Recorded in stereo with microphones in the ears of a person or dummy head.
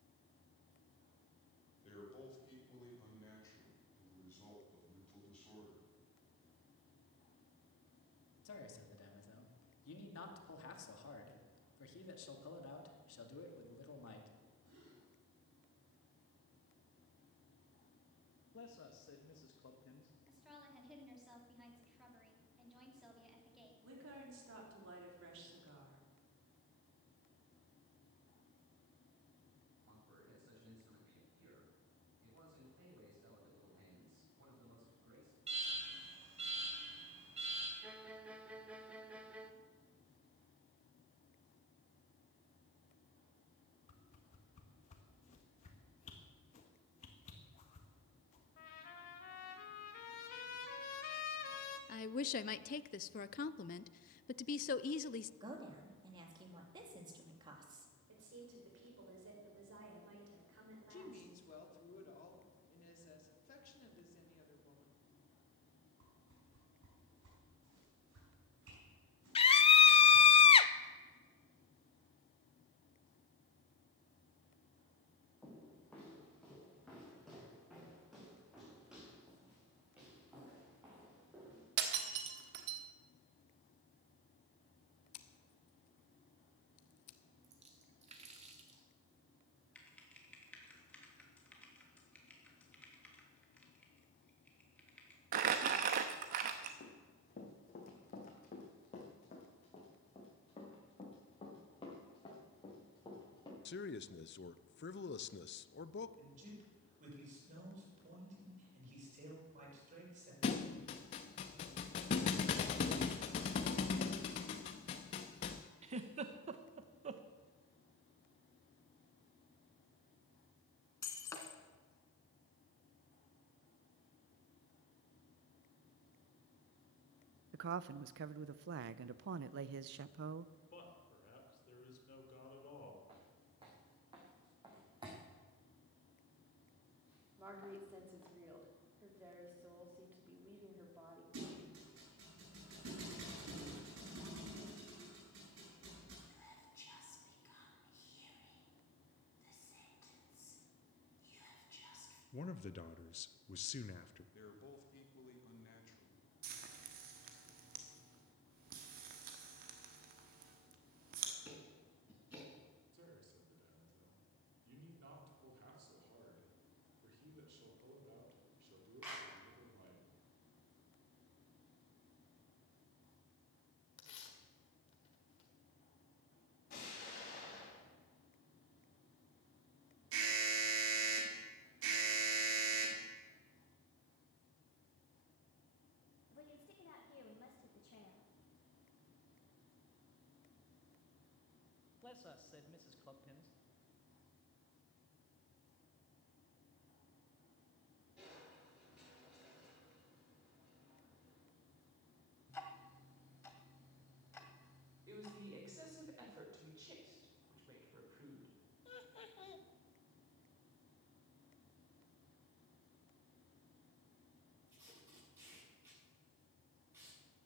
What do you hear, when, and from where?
1.8 s a man speaking: 35° left (ahead or behind), 5.5 m; by 5.8 s centre (ahead or behind), 9 m
8.4 s a man speaking: 85° left, 2.5 m
14.7 s a gasp: 75° right (ahead or behind), 9.5 m
18.5 s a man speaking: 75° left (ahead or behind), 1.4 m
20.3 s a woman speaking: 5° right (ahead or behind), 3 m
23.8 s a woman speaking: 80° right, 4 m
29.9 s a man speaking: 60° right (ahead or behind), 7.5 m
35.5 s an alarm: 35° right (ahead or behind), 4 m
37.8 s a violin: 10° right (ahead or behind), 1.1 m
43.9 s a whoosh: 45° left (ahead or behind), 1.6 m
48.6 s a trumpet: 50° left (ahead or behind), 1.7 m
51.9 s a woman speaking: 40° left (ahead or behind), 0.6 m
55.4 s a woman speaking: 30° right (ahead or behind), 3 m
58.1 s a woman speaking: 75° right (ahead or behind), 4.5 m
60.9 s a woman speaking: 45° left (ahead or behind), 3 m
66.0 s a whoosh: 80° right, 7 m
69.3 s a scream: 30° left (ahead or behind), 0.7 m
75.4 s footsteps: 10° left (ahead or behind), 5 m; by 81.7 s 15° right (ahead or behind), 7.5 m
81.8 s breaking glass: 55° right (ahead or behind), 1.3 m
85.1 s scissors: 45° left (ahead or behind), 1.0 m
87.4 s a splash: 35° right (ahead or behind), 1.4 m
89.8 s typing on a keyboard: 5° left (ahead or behind), 3 m
95.3 s crumpling: 35° right (ahead or behind), 0.8 m
96.8 s running footsteps: 55° left (ahead or behind), 3 m; by 103.5 s 20° left (ahead or behind), 7 m
103.7 s a man speaking: 45° left (ahead or behind), 0.7 m
106.2 s a man speaking: 50° right (ahead or behind), 6.5 m
110.4 s a thud: 35° left (ahead or behind), 0.8 m
115.8 s a giggle: 35° right (ahead or behind), 0.9 m
121.0 s breaking glass: 15° left (ahead or behind), 1.9 m
127.5 s a woman speaking: 55° right (ahead or behind), 0.6 m
130.7 s a man speaking: 45° left (ahead or behind), 3.5 m
133.1 s footsteps: 30° right (ahead or behind), 5 m; by 138.4 s 5° left (ahead or behind), 3.5 m
137.4 s a woman speaking: 15° right (ahead or behind), 3 m
141.3 s a thud: 75° right (ahead or behind), 9.5 m
146.3 s whispering: 10° left (ahead or behind), 4 m
152.3 s a man speaking: 30° left (ahead or behind), 0.6 m
154.3 s a man speaking: 60° left (ahead or behind), 2 m
156.4 s frying: 45° right (ahead or behind), 1.3 m
161.4 s ticking: 5° right (ahead or behind), 5 m
162.9 s a man speaking: 65° right (ahead or behind), 3.5 m
169.0 s a clap: 10° right (ahead or behind), 8.5 m
174.0 s tearing paper: 35° left (ahead or behind), 1.6 m
176.7 s an explosion: 45° left (ahead or behind), 7.5 m
180.1 s an alarm: 80° right, 2.5 m
186.3 s a woman speaking: 55° left (ahead or behind), 1.8 m
192.0 s a man speaking: 10° left (ahead or behind), 1.4 m
198.2 s crushing: 5° right (ahead or behind), 9.5 m
202.5 s ticking: 15° left (ahead or behind), 1.9 m
205.1 s a woman speaking: 20° right (ahead or behind), 4 m
208.8 s laughter: 35° left (ahead or behind), 1.4 m
214.7 s tape being pulled: 15° right (ahead or behind), 8.5 m